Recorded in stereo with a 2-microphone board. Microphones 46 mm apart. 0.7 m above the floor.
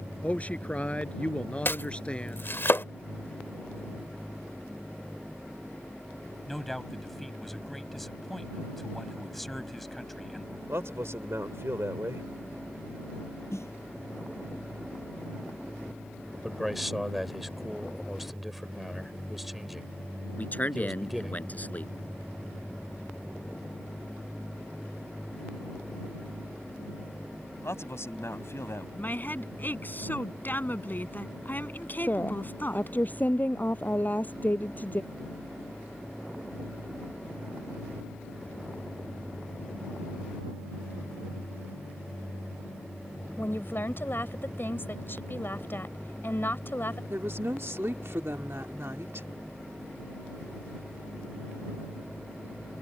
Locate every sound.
0.2 s a man speaking: 35° left (ahead or behind); by 2.5 s 20° left (ahead or behind)
1.6 s chopping: 50° left (ahead or behind)
6.5 s a man speaking: centre (ahead or behind)
10.7 s a man speaking: 75° right (ahead or behind)
13.5 s a snare drum: 70° left (ahead or behind)
16.4 s a man speaking: centre (ahead or behind)
20.4 s a man speaking: 35° left (ahead or behind)
27.6 s a man speaking: 70° left (ahead or behind)
29.0 s a woman speaking: 45° left (ahead or behind)
31.9 s a woman speaking: 40° left (ahead or behind)
43.4 s a woman speaking: 55° left (ahead or behind)
47.1 s a woman speaking: 60° right (ahead or behind)